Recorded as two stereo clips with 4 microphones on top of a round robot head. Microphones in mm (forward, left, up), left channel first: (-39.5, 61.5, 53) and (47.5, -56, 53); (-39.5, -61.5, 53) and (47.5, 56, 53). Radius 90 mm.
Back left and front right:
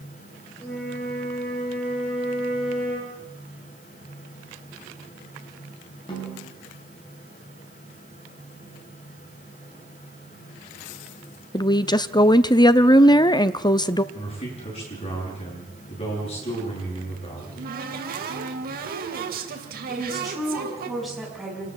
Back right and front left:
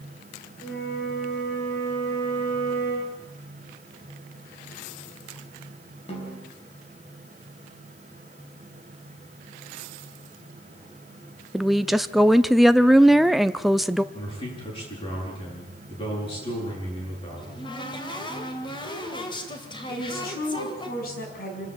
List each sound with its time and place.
0.6 s a flute: 150° right, 9.5 m
6.1 s a snare drum: 175° right, 6 m
11.5 s a woman speaking: 140° left, 0.7 m
14.1 s a man speaking: straight behind, 10 m
17.4 s a cupboard door: 70° right, 2.5 m
19.9 s a woman speaking: 145° right, 6.5 m